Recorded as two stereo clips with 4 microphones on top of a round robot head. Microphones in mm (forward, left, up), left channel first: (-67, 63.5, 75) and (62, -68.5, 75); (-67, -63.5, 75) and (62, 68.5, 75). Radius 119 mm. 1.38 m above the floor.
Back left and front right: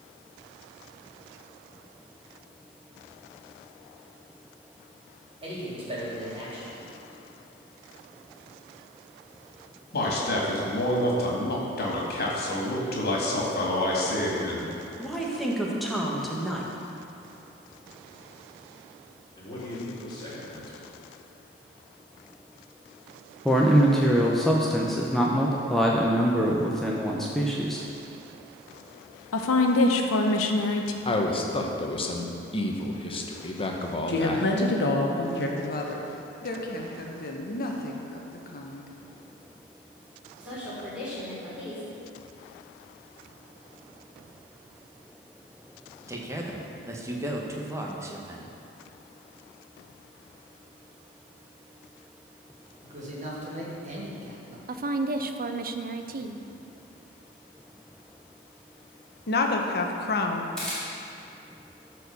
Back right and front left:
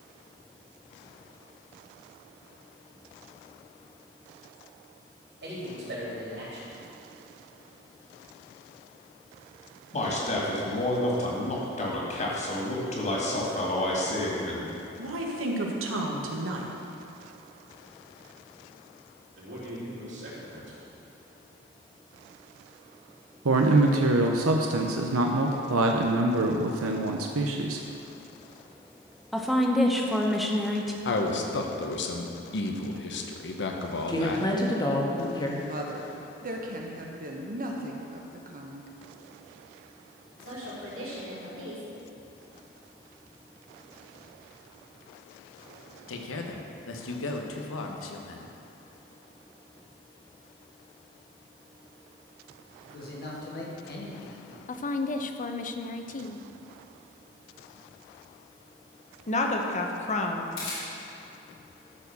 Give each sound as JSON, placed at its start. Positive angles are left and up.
{"t": 5.4, "sound": "a man speaking", "azimuth_deg": 15, "distance_m": 3.5}
{"t": 9.9, "sound": "a man speaking", "azimuth_deg": 170, "distance_m": 2.0}
{"t": 15.0, "sound": "a woman speaking", "azimuth_deg": 45, "distance_m": 1.4}
{"t": 19.4, "sound": "a man speaking", "azimuth_deg": 65, "distance_m": 4.0}
{"t": 23.4, "sound": "a man speaking", "azimuth_deg": 45, "distance_m": 0.6}
{"t": 29.3, "sound": "a woman speaking", "azimuth_deg": 135, "distance_m": 0.9}
{"t": 31.1, "sound": "a man speaking", "azimuth_deg": -165, "distance_m": 1.1}
{"t": 34.1, "sound": "a woman speaking", "azimuth_deg": 155, "distance_m": 1.5}
{"t": 35.6, "sound": "a woman speaking", "azimuth_deg": 90, "distance_m": 1.2}
{"t": 40.4, "sound": "a woman speaking", "azimuth_deg": 40, "distance_m": 3.5}
{"t": 46.1, "sound": "a man speaking", "azimuth_deg": -120, "distance_m": 1.1}
{"t": 52.8, "sound": "a man speaking", "azimuth_deg": -100, "distance_m": 2.5}
{"t": 54.7, "sound": "a woman speaking", "azimuth_deg": -85, "distance_m": 0.7}
{"t": 59.3, "sound": "a woman speaking", "azimuth_deg": 170, "distance_m": 1.0}
{"t": 60.6, "sound": "a camera shutter", "azimuth_deg": -140, "distance_m": 3.5}